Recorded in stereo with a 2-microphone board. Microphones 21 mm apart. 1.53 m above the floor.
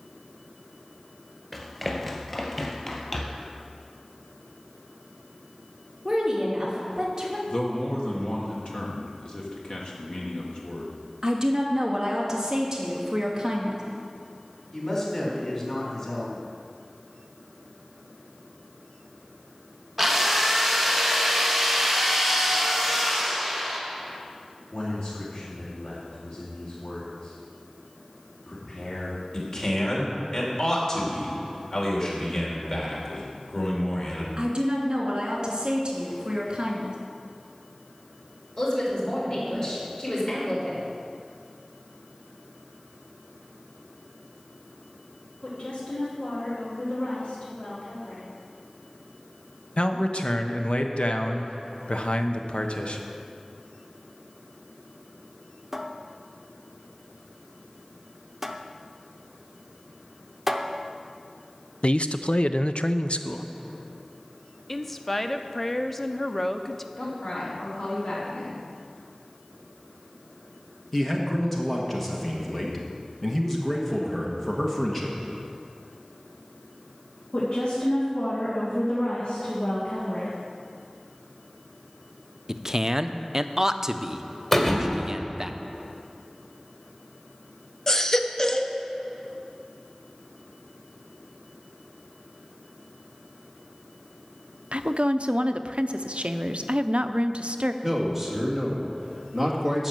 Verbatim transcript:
Worthy enough, but turn. Though more than one had turned, as if to catch the meaning of his word. I do not know what I ought to say to you for your kindness. You must know that it is not his own. One inscription that he left was in these words. Prepare. It can and ought to be. Alyosha began emphatically, growing more animated. I do not know what I ought to say to you for your kindness. Elizabeth was born in English. She was Anglican. Put just enough water over the rice to well cover it. Count returned and laid down behind the partition. They used to play it in the training school. In spite of prayers and heroic... Don't cry, I'll call you back again. He had grown to love Josephine of late, and he was grateful to her for her friendship. Put just enough water over the rice to well cover it. It can and ought to be. Again, that. I will go into one of the princess's chambers. I have not room to stir. No, sir, no. Not quite so.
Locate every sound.
1.5 s running footsteps: 5° left (ahead or behind), 1.7 m; by 3.5 s 20° left (ahead or behind), 2.5 m
6.0 s a woman speaking: 30° right (ahead or behind), 2.5 m
7.5 s a man speaking: 55° left (ahead or behind), 1.3 m
11.2 s a woman speaking: 25° right (ahead or behind), 1.1 m
14.7 s a woman speaking: 30° left (ahead or behind), 4 m
20.0 s a drill: 10° right (ahead or behind), 1.4 m
24.7 s a man speaking: 55° left (ahead or behind), 3 m
29.3 s a man speaking: 40° left (ahead or behind), 2.5 m
34.4 s a woman speaking: 50° right (ahead or behind), 2.5 m
38.6 s a woman speaking: 55° left (ahead or behind), 4.5 m
45.4 s a woman speaking: 75° left (ahead or behind), 4 m
49.8 s a man speaking: 75° left (ahead or behind), 1.0 m
55.7 s a cupboard door: 15° right (ahead or behind), 0.7 m
61.8 s a man speaking: 75° left (ahead or behind), 0.5 m
64.7 s a woman speaking: 15° left (ahead or behind), 0.7 m
67.0 s a woman speaking: 70° left (ahead or behind), 3.5 m
70.9 s a man speaking: 10° left (ahead or behind), 1.5 m
77.3 s a woman speaking: 85° left, 2 m
82.5 s a man speaking: 25° right (ahead or behind), 0.5 m
84.5 s a thud: 20° left (ahead or behind), 1.9 m
87.9 s a baby crying: 30° left (ahead or behind), 0.7 m
94.7 s a woman speaking: 80° right, 0.6 m
97.8 s a man speaking: 10° right (ahead or behind), 2.5 m